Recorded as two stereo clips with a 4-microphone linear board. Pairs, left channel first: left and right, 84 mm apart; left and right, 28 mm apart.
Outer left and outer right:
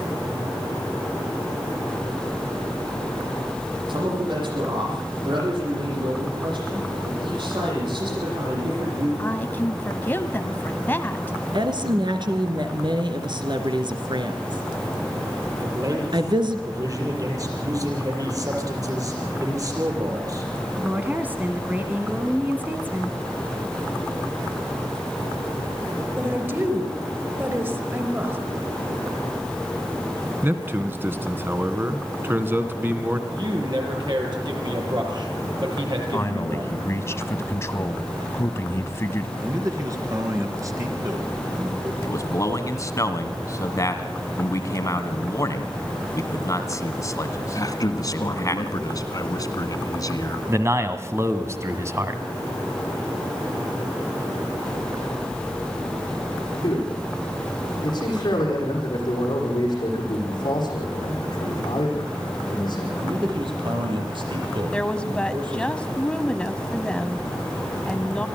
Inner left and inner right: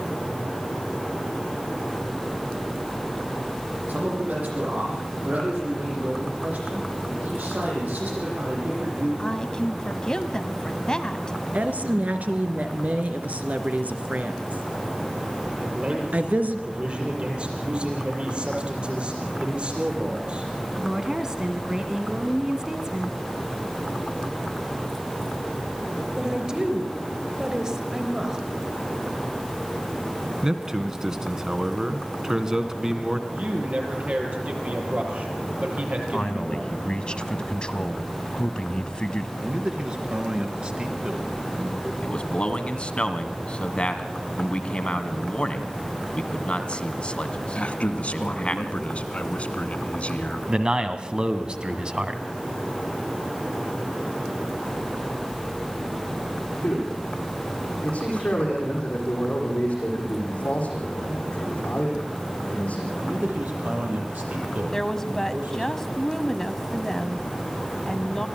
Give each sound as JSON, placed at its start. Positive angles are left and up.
{"t": 3.9, "sound": "a man speaking", "side_deg": -70, "distance_m": 9.5}
{"t": 9.2, "sound": "a woman speaking", "side_deg": 25, "distance_m": 1.1}
{"t": 11.5, "sound": "a woman speaking", "side_deg": -65, "distance_m": 2.5}
{"t": 15.6, "sound": "a man speaking", "side_deg": -45, "distance_m": 6.5}
{"t": 20.8, "sound": "a woman speaking", "side_deg": -20, "distance_m": 1.6}
{"t": 26.2, "sound": "a woman speaking", "side_deg": -30, "distance_m": 4.0}
{"t": 30.4, "sound": "a man speaking", "side_deg": -25, "distance_m": 2.0}
{"t": 33.3, "sound": "a man speaking", "side_deg": -60, "distance_m": 6.0}
{"t": 36.1, "sound": "a man speaking", "side_deg": 35, "distance_m": 1.1}
{"t": 39.4, "sound": "a man speaking", "side_deg": -40, "distance_m": 3.0}
{"t": 42.0, "sound": "a man speaking", "side_deg": 40, "distance_m": 2.0}
{"t": 47.5, "sound": "a man speaking", "side_deg": 50, "distance_m": 1.9}
{"t": 50.5, "sound": "a man speaking", "side_deg": -35, "distance_m": 1.7}
{"t": 56.6, "sound": "a man speaking", "side_deg": 55, "distance_m": 10.0}
{"t": 63.0, "sound": "a man speaking", "side_deg": -75, "distance_m": 5.5}
{"t": 64.7, "sound": "a woman speaking", "side_deg": 15, "distance_m": 1.3}